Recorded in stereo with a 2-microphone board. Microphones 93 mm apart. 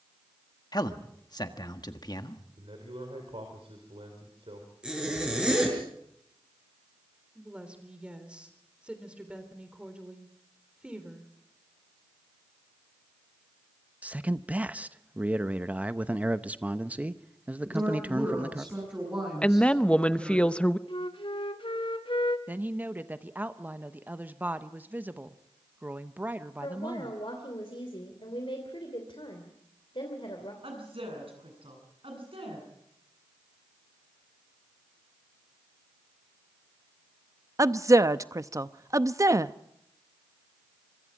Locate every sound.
0.7 s a man speaking: 45° left (ahead or behind), 1.5 m
2.6 s a man speaking: 75° right (ahead or behind), 4 m
4.8 s a zipper: 10° right (ahead or behind), 6 m
7.3 s a woman speaking: 10° right (ahead or behind), 3.5 m
14.0 s a man speaking: 15° right (ahead or behind), 0.8 m
17.6 s a woman speaking: 20° right (ahead or behind), 7.5 m
19.4 s a woman speaking: 10° left (ahead or behind), 0.7 m
20.9 s a flute: 65° left (ahead or behind), 1.2 m
22.5 s a woman speaking: 20° right (ahead or behind), 0.9 m
26.6 s a woman speaking: 65° left (ahead or behind), 3 m
30.6 s a woman speaking: 80° right, 8.5 m
37.6 s a woman speaking: 35° right (ahead or behind), 0.7 m